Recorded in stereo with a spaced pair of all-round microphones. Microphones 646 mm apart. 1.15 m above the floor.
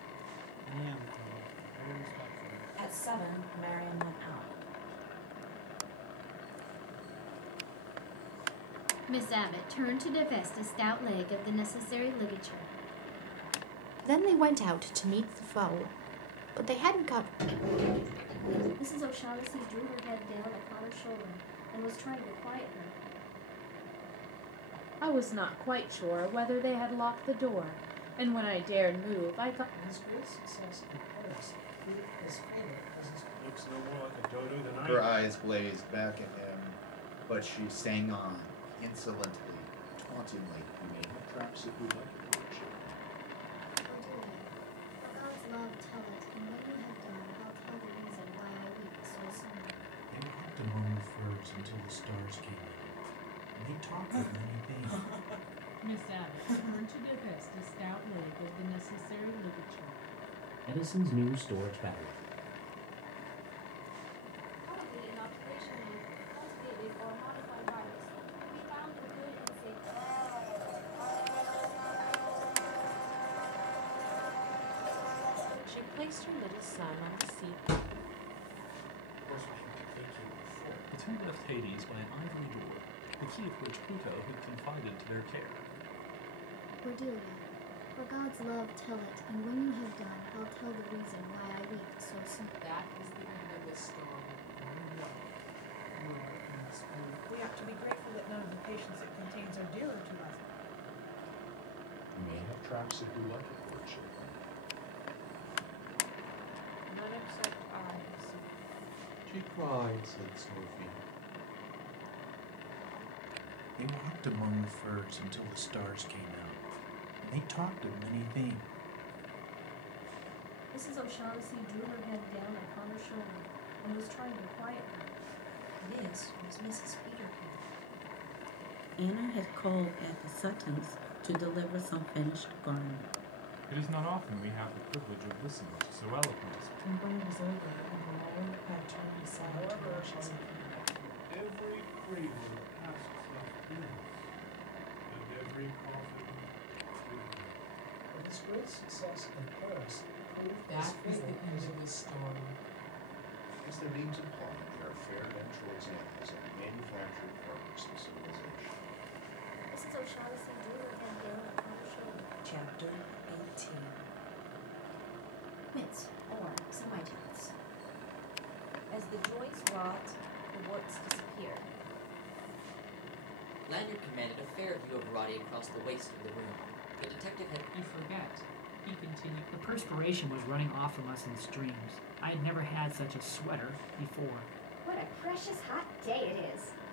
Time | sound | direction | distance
0.7 | a man speaking | 45° right (ahead or behind) | 0.8 m
2.8 | a woman speaking | 65° left (ahead or behind) | 3.5 m
9.1 | a woman speaking | 20° left (ahead or behind) | 0.8 m
14.1 | a woman speaking | 75° right (ahead or behind) | 0.6 m
17.4 | a sliding door | 55° left (ahead or behind) | 3 m
18.8 | a woman speaking | centre (ahead or behind) | 1.4 m
25.0 | a woman speaking | 5° right (ahead or behind) | 0.8 m
29.7 | a man speaking | 35° left (ahead or behind) | 1.4 m
33.3 | a man speaking | 70° left (ahead or behind) | 1.7 m
34.9 | a man speaking | 65° left (ahead or behind) | 1.2 m
40.8 | a man speaking | 50° left (ahead or behind) | 1.5 m
43.9 | a woman speaking | 90° left | 3 m
50.1 | a man speaking | 35° right (ahead or behind) | 1.2 m
54.1 | laughter | 35° left (ahead or behind) | 1.8 m
55.8 | a woman speaking | 35° left (ahead or behind) | 0.6 m
60.7 | a man speaking | 15° right (ahead or behind) | 0.5 m
64.7 | a woman speaking | 80° left | 3.5 m
69.8 | a blender | 45° left (ahead or behind) | 3 m
75.7 | a woman speaking | 80° right | 0.8 m
77.7 | a thud | 40° left (ahead or behind) | 3 m
79.3 | a man speaking | 35° left (ahead or behind) | 1.7 m
80.9 | a man speaking | 35° left (ahead or behind) | 0.8 m
86.8 | a woman speaking | 20° left (ahead or behind) | 0.8 m
92.6 | a woman speaking | 50° left (ahead or behind) | 3.5 m
94.5 | a woman speaking | 20° left (ahead or behind) | 1.6 m
97.3 | a woman speaking | 45° left (ahead or behind) | 0.9 m
102.1 | a man speaking | 60° left (ahead or behind) | 3 m
106.9 | a woman speaking | 65° left (ahead or behind) | 0.9 m
109.3 | a man speaking | 30° left (ahead or behind) | 2 m
113.8 | a man speaking | 45° right (ahead or behind) | 0.7 m
120.7 | a woman speaking | 45° left (ahead or behind) | 1.7 m
125.8 | a woman speaking | 20° right (ahead or behind) | 1.2 m
129.0 | a woman speaking | 20° left (ahead or behind) | 0.5 m
133.7 | a man speaking | 35° right (ahead or behind) | 0.9 m
136.8 | a woman speaking | 75° left (ahead or behind) | 1.2 m
139.4 | a man speaking | 60° left (ahead or behind) | 3.5 m
141.3 | a man speaking | 45° left (ahead or behind) | 2.5 m
148.1 | a man speaking | 60° left (ahead or behind) | 3.5 m
150.7 | a woman speaking | 70° left (ahead or behind) | 3.5 m
153.6 | a man speaking | 50° left (ahead or behind) | 2.0 m
159.7 | a woman speaking | 65° left (ahead or behind) | 1.0 m
162.4 | a woman speaking | 60° left (ahead or behind) | 1.8 m
165.7 | a woman speaking | 35° left (ahead or behind) | 2.5 m
168.9 | a woman speaking | 45° right (ahead or behind) | 0.8 m
173.7 | a man speaking | 30° left (ahead or behind) | 1.6 m
177.7 | a woman speaking | 25° left (ahead or behind) | 0.7 m
179.5 | a man speaking | 25° left (ahead or behind) | 0.8 m
184.8 | a woman speaking | 40° left (ahead or behind) | 2.5 m